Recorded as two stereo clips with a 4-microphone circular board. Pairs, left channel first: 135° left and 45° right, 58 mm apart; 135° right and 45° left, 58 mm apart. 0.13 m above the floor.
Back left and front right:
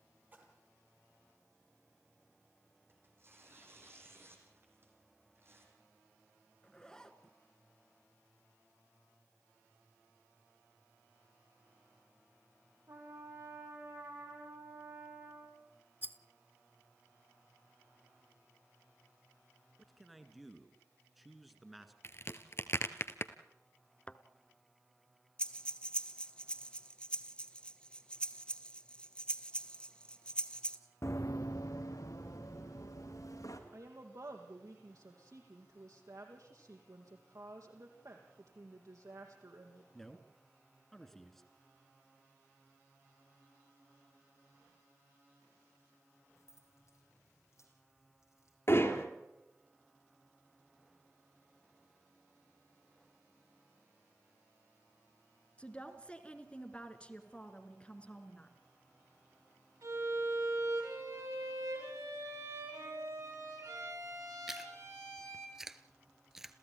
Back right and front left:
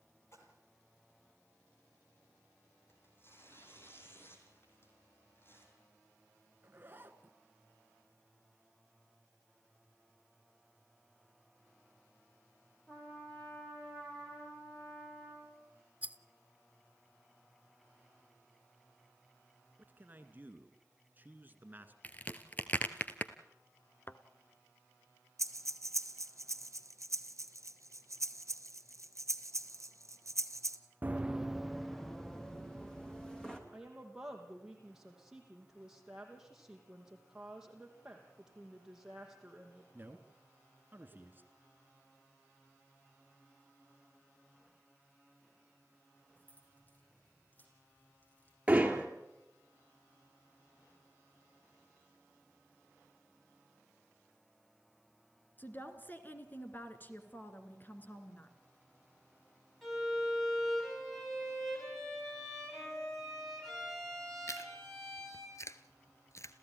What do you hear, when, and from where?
0.3 s a splash: 100° right, 3.5 m
2.9 s tearing paper: 90° right, 3.5 m
6.6 s a zipper: 65° left, 1.3 m
12.9 s a trumpet: 60° right, 4.5 m
16.0 s a rattle: 10° right, 0.5 m
19.8 s a man speaking: 45° left, 1.7 m
22.0 s a crack: 165° left, 1.1 m
24.1 s a thud: 165° right, 0.7 m
25.4 s breathing: 65° left, 1.0 m
31.0 s running footsteps: 100° left, 0.5 m; by 33.6 s 145° left, 4 m
33.7 s a woman speaking: 35° right, 4.5 m
39.9 s a man speaking: 55° left, 1.9 m
46.4 s keys jangling: 165° left, 5 m
48.7 s hammering: 110° left, 2.5 m
55.6 s a woman speaking: 165° right, 2.0 m
59.8 s a violin: 50° right, 7.5 m
64.5 s chewing: 125° right, 0.9 m